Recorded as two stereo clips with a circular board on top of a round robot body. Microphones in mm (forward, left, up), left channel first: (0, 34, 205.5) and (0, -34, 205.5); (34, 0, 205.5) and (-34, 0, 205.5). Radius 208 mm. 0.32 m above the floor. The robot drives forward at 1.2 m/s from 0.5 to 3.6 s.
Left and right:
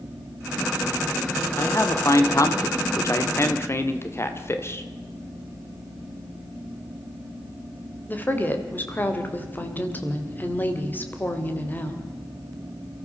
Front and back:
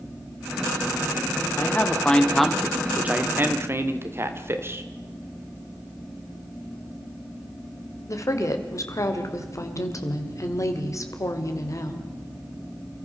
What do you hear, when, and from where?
1.6 s a man speaking: 50° left, 2 m; by 4.8 s 135° left, 2.5 m
8.1 s a woman speaking: 30° left, 3 m